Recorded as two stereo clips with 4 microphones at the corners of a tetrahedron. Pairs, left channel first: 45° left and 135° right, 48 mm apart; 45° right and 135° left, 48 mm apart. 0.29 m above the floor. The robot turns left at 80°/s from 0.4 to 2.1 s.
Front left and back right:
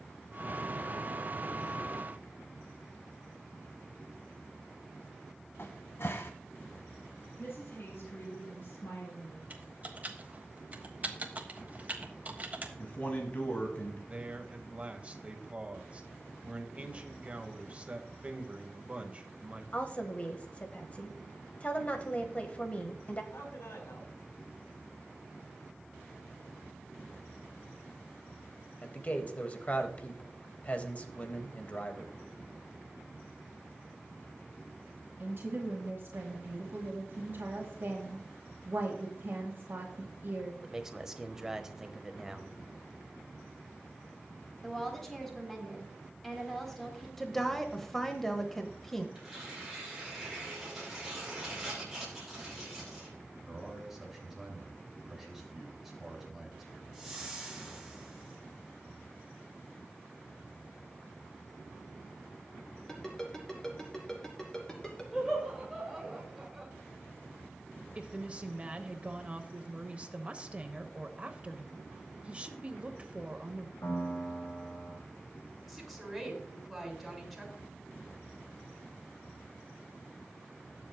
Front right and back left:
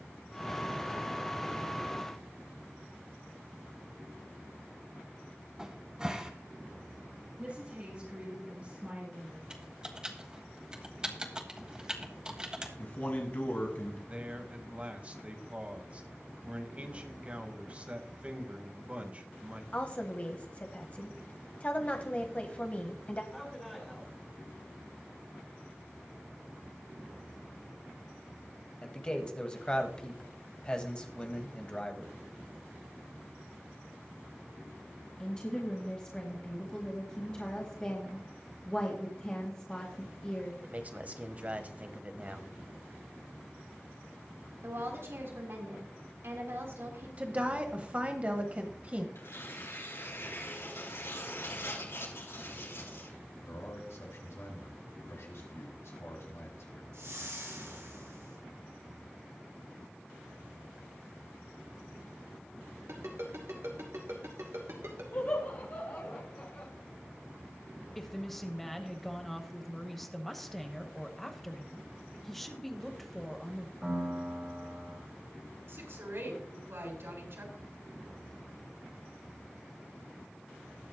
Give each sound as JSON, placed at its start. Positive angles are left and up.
{"t": 5.6, "sound": "a cupboard door", "azimuth_deg": 65, "distance_m": 1.3}
{"t": 7.4, "sound": "a woman speaking", "azimuth_deg": 85, "distance_m": 5.0}
{"t": 9.5, "sound": "typing on a keyboard", "azimuth_deg": -165, "distance_m": 1.4}
{"t": 12.8, "sound": "a man speaking", "azimuth_deg": 0, "distance_m": 1.8}
{"t": 14.1, "sound": "a man speaking", "azimuth_deg": 175, "distance_m": 1.3}
{"t": 19.7, "sound": "a woman speaking", "azimuth_deg": 0, "distance_m": 1.2}
{"t": 23.3, "sound": "a man speaking", "azimuth_deg": 40, "distance_m": 4.0}
{"t": 28.8, "sound": "a man speaking", "azimuth_deg": 15, "distance_m": 1.4}
{"t": 35.2, "sound": "a woman speaking", "azimuth_deg": -115, "distance_m": 2.5}
{"t": 40.6, "sound": "a man speaking", "azimuth_deg": 150, "distance_m": 1.0}
{"t": 44.6, "sound": "a woman speaking", "azimuth_deg": 130, "distance_m": 3.0}
{"t": 47.2, "sound": "a woman speaking", "azimuth_deg": 120, "distance_m": 1.1}
{"t": 49.1, "sound": "tearing paper", "azimuth_deg": -55, "distance_m": 6.5}
{"t": 53.4, "sound": "a man speaking", "azimuth_deg": -50, "distance_m": 4.0}
{"t": 56.9, "sound": "a whoosh", "azimuth_deg": 135, "distance_m": 6.0}
{"t": 62.9, "sound": "a ringtone", "azimuth_deg": 120, "distance_m": 2.5}
{"t": 65.1, "sound": "laughter", "azimuth_deg": -50, "distance_m": 2.0}
{"t": 68.0, "sound": "a woman speaking", "azimuth_deg": -130, "distance_m": 1.1}
{"t": 73.8, "sound": "a piano", "azimuth_deg": 60, "distance_m": 5.0}
{"t": 75.7, "sound": "a woman speaking", "azimuth_deg": 135, "distance_m": 3.5}